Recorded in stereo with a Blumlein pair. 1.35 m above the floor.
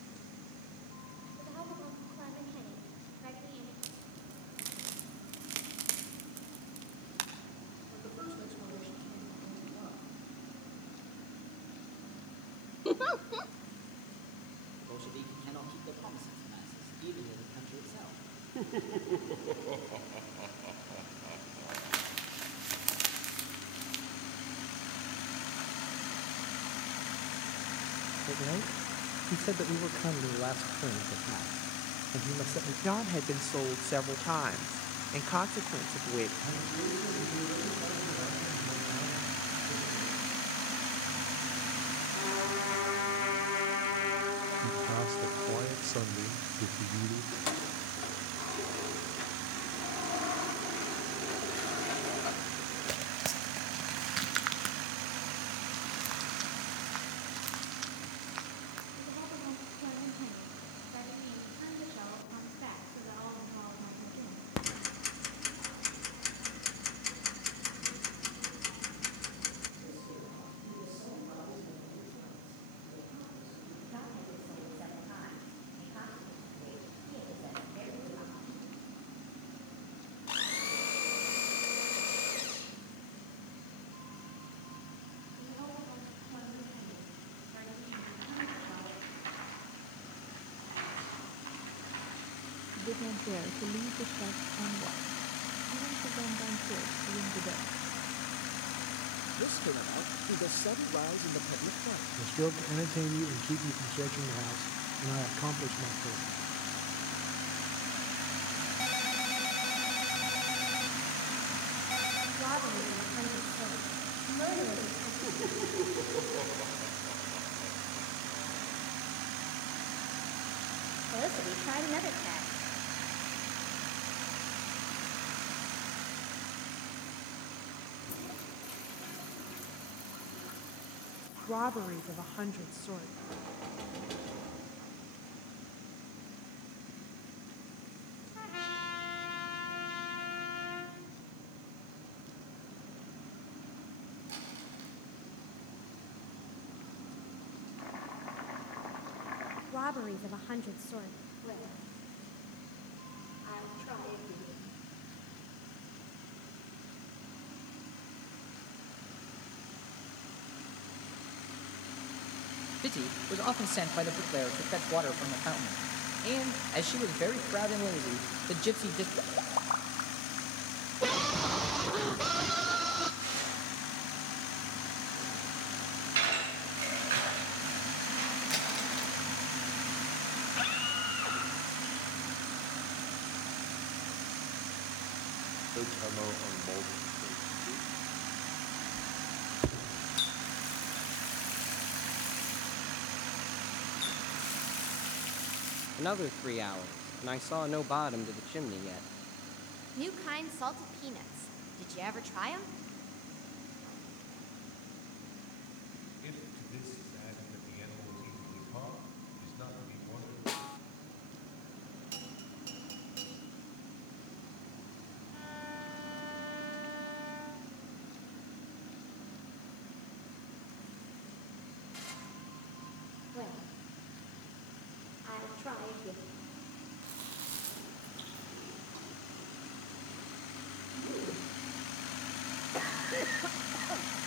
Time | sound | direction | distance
1.4 | a woman speaking | 20° right | 7.5 m
3.8 | a crack | 50° right | 2.5 m
7.9 | a woman speaking | 35° right | 7.5 m
12.8 | a giggle | 5° left | 0.6 m
14.8 | a man speaking | 40° right | 4.5 m
18.6 | laughter | 40° right | 1.0 m
21.7 | crumpling | 25° right | 2.5 m
28.3 | a man speaking | 35° left | 1.8 m
32.8 | a woman speaking | 10° left | 0.8 m
36.4 | a man speaking | 40° right | 10 m
42.1 | a trumpet | 50° left | 6.5 m
44.6 | a man speaking | 50° right | 1.2 m
47.3 | keys jangling | 35° left | 2.5 m
52.9 | tearing paper | 25° right | 2.0 m
59.0 | a woman speaking | 65° right | 3 m
64.6 | ticking | 25° left | 2 m
69.8 | a man speaking | 60° right | 10 m
73.9 | a woman speaking | 30° right | 8 m
77.5 | tapping | 60° right | 1.1 m
80.3 | a blender | 50° left | 3 m
85.4 | a woman speaking | 60° right | 9 m
87.9 | a rattle | 70° right | 6 m
92.8 | a woman speaking | 15° right | 1.2 m
99.4 | a man speaking | 65° left | 0.5 m
102.2 | a man speaking | 10° right | 1.0 m
108.8 | a ringtone | 15° left | 1.7 m
112.4 | a woman speaking | 15° right | 9 m
115.2 | laughter | 25° right | 5 m
121.1 | a woman speaking | 30° right | 3.5 m
128.0 | a toilet flushing | 20° left | 4 m
131.5 | a woman speaking | 15° left | 2 m
133.2 | knocking | 25° right | 4 m
138.3 | a trumpet | 30° left | 5 m
144.3 | crumpling | 60° right | 5 m
147.8 | chopping | 20° left | 3.5 m
149.7 | a woman speaking | 25° left | 2 m
151.4 | a woman speaking | 45° left | 5 m
162.8 | a man speaking | 15° left | 2.5 m
169.2 | a pop | 65° left | 1.4 m
171.0 | a scream | 10° right | 0.9 m
173.2 | dishes clattering | 65° right | 9.5 m
178.5 | crumpling | 5° right | 7 m
180.4 | a scream | 35° left | 6.5 m
185.8 | hammering | 25° right | 2.5 m
190.2 | a running tap | 45° left | 1.2 m
196.0 | a man speaking | 20° left | 0.6 m
200.0 | a woman speaking | 20° right | 1.8 m
206.2 | a man speaking | 50° left | 5.5 m
210.5 | a snare drum | 30° left | 1.3 m
212.1 | a bell | 60° right | 4 m
215.3 | a violin | straight ahead | 6.5 m
221.9 | dishes clattering | 10° left | 7 m
223.3 | a woman speaking | 5° right | 6 m
227.0 | chewing | 65° right | 6 m
232.7 | a cough | 5° right | 1.2 m